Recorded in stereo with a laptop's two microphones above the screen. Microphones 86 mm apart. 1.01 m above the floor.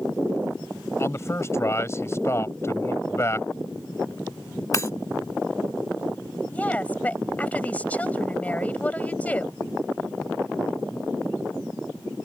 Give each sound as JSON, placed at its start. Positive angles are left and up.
{"t": 1.0, "sound": "a man speaking", "side_deg": 35}
{"t": 4.7, "sound": "breaking glass", "side_deg": 35}
{"t": 6.5, "sound": "a woman speaking", "side_deg": 20}